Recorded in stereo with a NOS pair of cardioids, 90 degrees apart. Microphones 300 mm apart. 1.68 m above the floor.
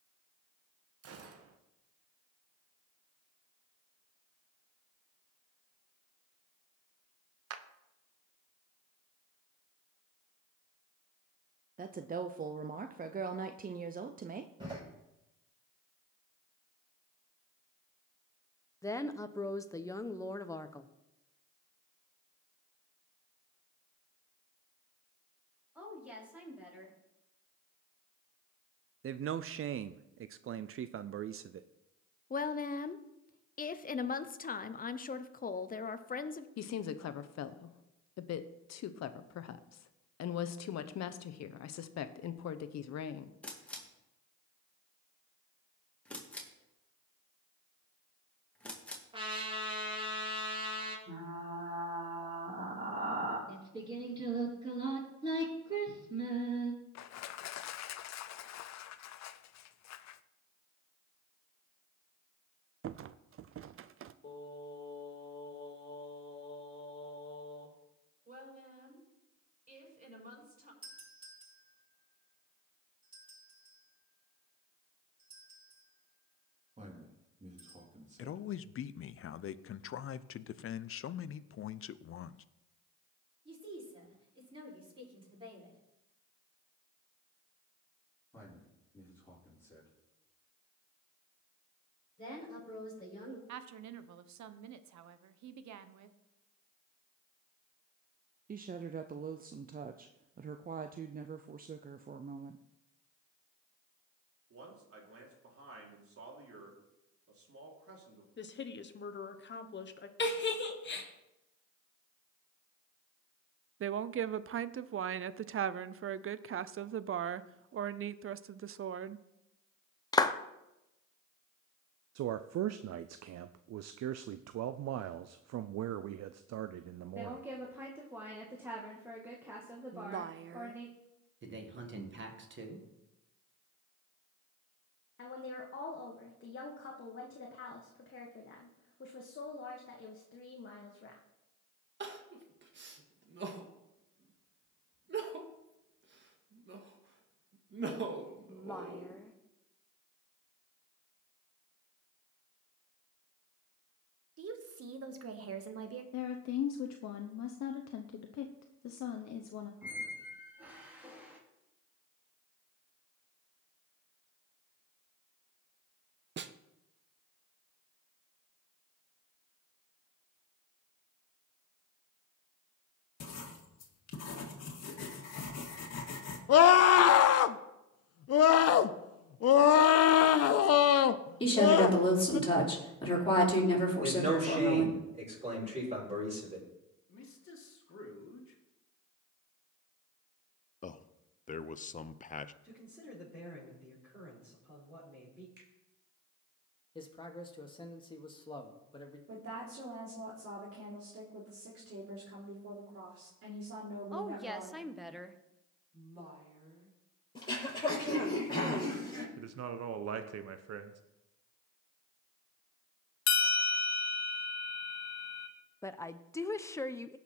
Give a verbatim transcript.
That's a doleful remark for a girl nineteen years old to make. Then uprose the young Lord of Arkle. Oh, yes, I'm better. They've no shame, exclaimed Trifon Borisovich. Well, Nan, if in a month's time I'm short of coal, there are friends of... He seems a clever fellow. A bit too clever, perhaps. And was too much master here, I suspect, in poor Dickie's reign. It's beginning to look a lot like Christmas. Well, ma'am, if in a month's time... Wait a minute, Missus Hawkins. It always beat me how they contrived to defend so many points at once. You see, sir, it's no use speaking to the bailiff. Wait a minute, Missus Hawkins said. Then uprose the young... After an interval of some minutes, however, he began with... He shuddered at the loathsome touch, but her quietude never forsook her for a moment. Once I glanced behind and saw the earth, a small crescent of... This hideous murder accomplished, I... They won't give a pint of wine at the tavern for a good cast of the bar or a neat thrust of the sword. So our first night's camp was scarcely twelve miles from where we had started in the morning. They won't give a pint of wine at the tavern for a good cast of the bar. Liar. Or any... Did they hunt in packs too? And when they were all over, the young couple went to the palace prepared for them, which was so large that it was three miles round. No. No. No. No. No. Liar. See those gray hairs in my beard? There are things which one must not attempt to depict. The sun is one of them. Ah! Ah! Ah! He shuddered at the loathsome touch, but her quietude never forsook her for a moment. With no shame, exclaimed Trifon Borisovich. Mister Scrooge? Oh, there was some passion. To consider the bearing of the occurrence upon what may be. His progress to ascendancy was slow, but every... With that, Sir Lancelot saw the candlestick with the six tapers come before the cross, and he saw no... Oh, yes, God. I'm better. Liar. It is not at all likely, my friends. But I do assure you...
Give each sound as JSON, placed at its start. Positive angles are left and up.
{"t": 1.0, "sound": "a gunshot", "azimuth_deg": -55, "distance_m": 1.3}
{"t": 7.5, "sound": "a clap", "azimuth_deg": -55, "distance_m": 0.9}
{"t": 11.8, "sound": "a woman speaking", "azimuth_deg": -30, "distance_m": 0.6}
{"t": 14.6, "sound": "a door slam", "azimuth_deg": -15, "distance_m": 6.0}
{"t": 18.8, "sound": "a woman speaking", "azimuth_deg": 10, "distance_m": 0.9}
{"t": 25.8, "sound": "a woman speaking", "azimuth_deg": -5, "distance_m": 4.5}
{"t": 29.0, "sound": "a man speaking", "azimuth_deg": -45, "distance_m": 0.5}
{"t": 32.3, "sound": "a woman speaking", "azimuth_deg": 30, "distance_m": 0.9}
{"t": 36.6, "sound": "a woman speaking", "azimuth_deg": 65, "distance_m": 0.9}
{"t": 43.4, "sound": "a camera shutter", "azimuth_deg": 5, "distance_m": 2.5}
{"t": 49.1, "sound": "a trumpet", "azimuth_deg": -15, "distance_m": 2.5}
{"t": 51.1, "sound": "frying", "azimuth_deg": -30, "distance_m": 4.5}
{"t": 53.5, "sound": "singing", "azimuth_deg": -15, "distance_m": 6.5}
{"t": 57.0, "sound": "crushing", "azimuth_deg": 65, "distance_m": 0.6}
{"t": 62.8, "sound": "a rattle", "azimuth_deg": -45, "distance_m": 0.5}
{"t": 64.2, "sound": "singing", "azimuth_deg": 35, "distance_m": 2.5}
{"t": 68.2, "sound": "a woman speaking", "azimuth_deg": -25, "distance_m": 7.0}
{"t": 70.8, "sound": "a doorbell", "azimuth_deg": -15, "distance_m": 6.5}
{"t": 76.8, "sound": "a man speaking", "azimuth_deg": -25, "distance_m": 3.5}
{"t": 78.2, "sound": "a man speaking", "azimuth_deg": 50, "distance_m": 0.6}
{"t": 83.5, "sound": "a woman speaking", "azimuth_deg": -15, "distance_m": 6.5}
{"t": 88.3, "sound": "a man speaking", "azimuth_deg": 10, "distance_m": 4.5}
{"t": 92.2, "sound": "a woman speaking", "azimuth_deg": 20, "distance_m": 5.5}
{"t": 93.5, "sound": "a woman speaking", "azimuth_deg": -70, "distance_m": 1.0}
{"t": 98.5, "sound": "a woman speaking", "azimuth_deg": -30, "distance_m": 0.6}
{"t": 104.5, "sound": "a man speaking", "azimuth_deg": -50, "distance_m": 3.5}
{"t": 108.4, "sound": "a woman speaking", "azimuth_deg": 40, "distance_m": 1.1}
{"t": 110.2, "sound": "a giggle", "azimuth_deg": 40, "distance_m": 1.7}
{"t": 113.8, "sound": "a woman speaking", "azimuth_deg": -45, "distance_m": 0.7}
{"t": 120.1, "sound": "a clap", "azimuth_deg": 15, "distance_m": 0.7}
{"t": 122.2, "sound": "a man speaking", "azimuth_deg": -60, "distance_m": 0.5}
{"t": 127.2, "sound": "a woman speaking", "azimuth_deg": -5, "distance_m": 1.8}
{"t": 129.9, "sound": "a woman speaking", "azimuth_deg": -40, "distance_m": 0.6}
{"t": 131.4, "sound": "a man speaking", "azimuth_deg": -40, "distance_m": 2.0}
{"t": 135.2, "sound": "a woman speaking", "azimuth_deg": 40, "distance_m": 1.6}
{"t": 142.0, "sound": "crying", "azimuth_deg": -40, "distance_m": 1.7}
{"t": 148.5, "sound": "a woman speaking", "azimuth_deg": 5, "distance_m": 1.0}
{"t": 154.4, "sound": "a woman speaking", "azimuth_deg": -50, "distance_m": 1.6}
{"t": 156.1, "sound": "a woman speaking", "azimuth_deg": 65, "distance_m": 0.8}
{"t": 159.8, "sound": "a squeak", "azimuth_deg": -5, "distance_m": 2.5}
{"t": 166.4, "sound": "a snare drum", "azimuth_deg": -40, "distance_m": 0.7}
{"t": 173.2, "sound": "writing", "azimuth_deg": 60, "distance_m": 1.8}
{"t": 176.5, "sound": "a scream", "azimuth_deg": 55, "distance_m": 0.6}
{"t": 181.4, "sound": "a woman speaking", "azimuth_deg": 20, "distance_m": 4.5}
{"t": 184.0, "sound": "a man speaking", "azimuth_deg": -25, "distance_m": 6.5}
{"t": 187.1, "sound": "a man speaking", "azimuth_deg": 45, "distance_m": 2.0}
{"t": 190.8, "sound": "a man speaking", "azimuth_deg": 25, "distance_m": 0.7}
{"t": 192.6, "sound": "a man speaking", "azimuth_deg": -5, "distance_m": 5.0}
{"t": 195.6, "sound": "a finger snap", "azimuth_deg": -35, "distance_m": 4.5}
{"t": 196.9, "sound": "a man speaking", "azimuth_deg": 15, "distance_m": 2.0}
{"t": 199.3, "sound": "a woman speaking", "azimuth_deg": -45, "distance_m": 4.0}
{"t": 204.1, "sound": "a woman speaking", "azimuth_deg": 0, "distance_m": 1.1}
{"t": 205.9, "sound": "a woman speaking", "azimuth_deg": -20, "distance_m": 7.0}
{"t": 207.3, "sound": "throat clearing", "azimuth_deg": 15, "distance_m": 6.0}
{"t": 209.4, "sound": "a man speaking", "azimuth_deg": -60, "distance_m": 0.8}
{"t": 213.3, "sound": "a bell", "azimuth_deg": 65, "distance_m": 1.3}
{"t": 215.8, "sound": "a woman speaking", "azimuth_deg": 10, "distance_m": 0.8}